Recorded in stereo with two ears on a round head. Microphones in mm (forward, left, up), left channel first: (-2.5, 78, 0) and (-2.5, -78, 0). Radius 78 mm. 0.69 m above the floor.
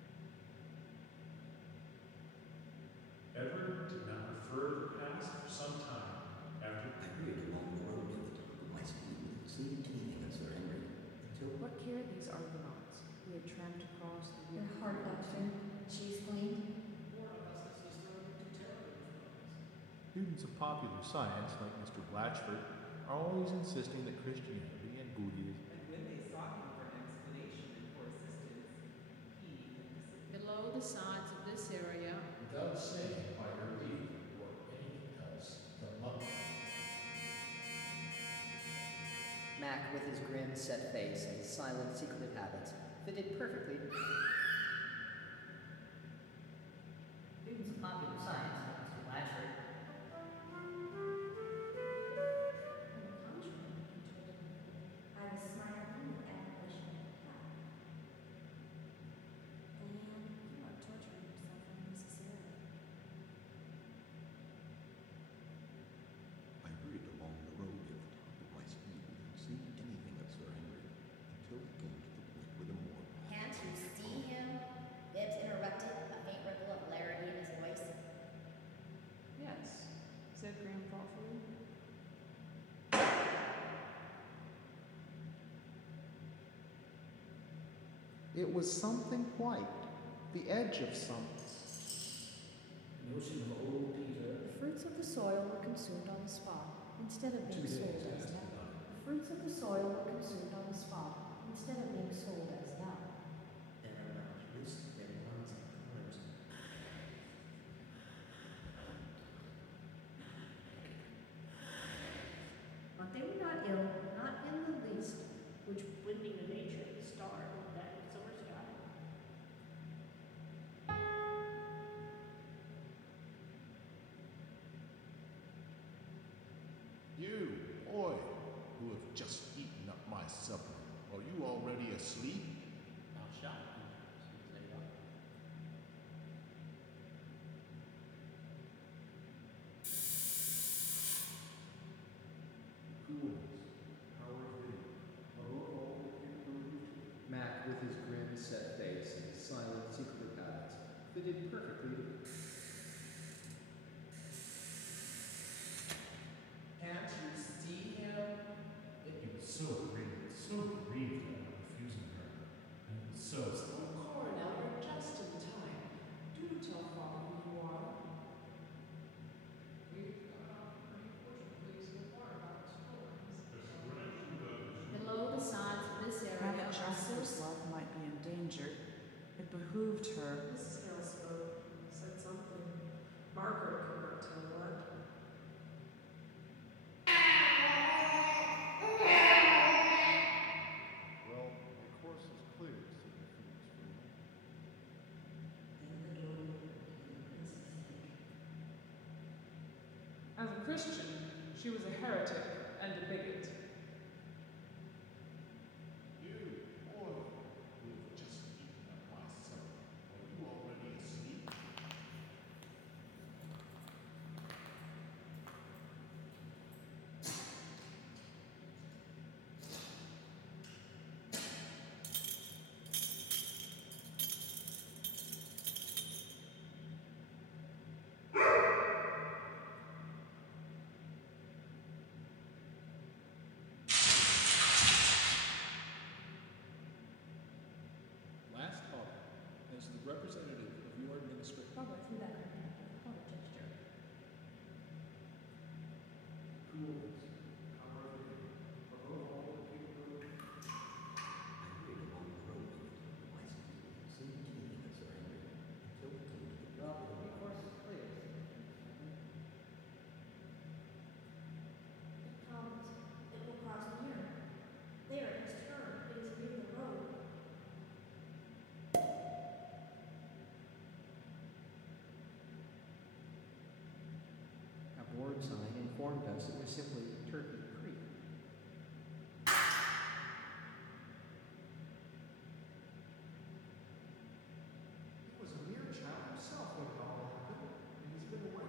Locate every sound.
3.3 s a man speaking: 30° left (ahead or behind), 3 m
7.0 s a man speaking: 55° right (ahead or behind), 1.6 m
11.6 s a woman speaking: 10° right (ahead or behind), 0.6 m
14.6 s a woman speaking: 20° left (ahead or behind), 1.5 m
17.1 s a man speaking: 60° right (ahead or behind), 1.7 m
20.1 s a man speaking: 25° right (ahead or behind), 0.6 m
25.7 s a woman speaking: 20° left (ahead or behind), 1.2 m
30.3 s a woman speaking: 55° right (ahead or behind), 0.7 m
32.4 s a man speaking: 25° left (ahead or behind), 3 m
36.2 s an alarm clock: 15° left (ahead or behind), 3.5 m
39.6 s a man speaking: centre (ahead or behind), 1.0 m
43.9 s a baby crying: 40° right (ahead or behind), 2.5 m
47.5 s a man speaking: 10° left (ahead or behind), 3 m
49.9 s a flute: 15° right (ahead or behind), 0.7 m
52.9 s a woman speaking: 35° left (ahead or behind), 2.5 m
59.8 s a woman speaking: 25° left (ahead or behind), 1.2 m
66.6 s a man speaking: 5° right (ahead or behind), 0.6 m
73.3 s a woman speaking: 45° right (ahead or behind), 1.3 m
79.4 s a woman speaking: 15° right (ahead or behind), 0.9 m
82.9 s a gunshot: 5° right (ahead or behind), 0.9 m
88.3 s a woman speaking: 25° left (ahead or behind), 0.6 m
91.4 s a rattle: 20° left (ahead or behind), 2.5 m
93.0 s a man speaking: 40° right (ahead or behind), 2.5 m
94.4 s a woman speaking: 50° right (ahead or behind), 0.7 m
97.4 s a man speaking: 40° left (ahead or behind), 0.9 m
98.9 s a woman speaking: 10° right (ahead or behind), 1.4 m
103.8 s a man speaking: 45° right (ahead or behind), 2.5 m
106.5 s whispering: 10° left (ahead or behind), 0.7 m
113.0 s a woman speaking: 60° left (ahead or behind), 1.1 m
116.0 s a man speaking: 5° left (ahead or behind), 1.6 m
120.9 s a piano: 35° right (ahead or behind), 0.8 m
127.2 s a man speaking: 25° right (ahead or behind), 0.7 m
133.2 s a man speaking: 25° right (ahead or behind), 1.2 m
139.8 s a hiss: 70° left (ahead or behind), 1.6 m
142.9 s a man speaking: 45° right (ahead or behind), 1.0 m
147.3 s a man speaking: 55° left (ahead or behind), 0.9 m
152.2 s a squeak: 60° right (ahead or behind), 0.6 m
156.8 s a woman speaking: 35° left (ahead or behind), 2.5 m
159.2 s a man speaking: 55° right (ahead or behind), 2.5 m
163.7 s a woman speaking: 35° right (ahead or behind), 2.5 m
169.8 s a woman speaking: 5° left (ahead or behind), 3.5 m
173.5 s a man speaking: 10° right (ahead or behind), 3 m
174.9 s a woman speaking: 15° left (ahead or behind), 1.1 m
176.4 s a woman speaking: 5° right (ahead or behind), 0.7 m
180.5 s a woman speaking: 20° right (ahead or behind), 2.0 m
187.1 s a baby crying: 30° left (ahead or behind), 1.9 m
191.2 s a man speaking: 25° left (ahead or behind), 0.7 m
195.8 s a woman speaking: 5° right (ahead or behind), 3.5 m
200.4 s a woman speaking: 20° left (ahead or behind), 1.1 m
206.2 s a man speaking: 5° left (ahead or behind), 3 m
211.5 s footsteps: 15° left (ahead or behind), 1.0 m; by 216.8 s 35° right (ahead or behind), 2.5 m
217.2 s tape being pulled: 20° left (ahead or behind), 3 m
222.0 s a clink: 55° right (ahead or behind), 0.5 m
228.3 s a dog barking: 45° left (ahead or behind), 2.5 m
233.9 s crumpling: 40° right (ahead or behind), 1.7 m
238.5 s a man speaking: 35° right (ahead or behind), 0.7 m
241.8 s a woman speaking: 15° left (ahead or behind), 1.1 m
246.5 s a man speaking: 40° left (ahead or behind), 2 m
250.2 s a running tap: 50° left (ahead or behind), 2 m
251.6 s a man speaking: 10° left (ahead or behind), 1.7 m
256.8 s a man speaking: 15° left (ahead or behind), 1.0 m
262.2 s a woman speaking: 15° right (ahead or behind), 2 m
268.9 s a pop: 50° right (ahead or behind), 0.6 m
275.0 s a man speaking: 10° right (ahead or behind), 0.8 m
279.5 s breaking glass: 25° right (ahead or behind), 3 m
285.3 s a man speaking: 30° right (ahead or behind), 1.5 m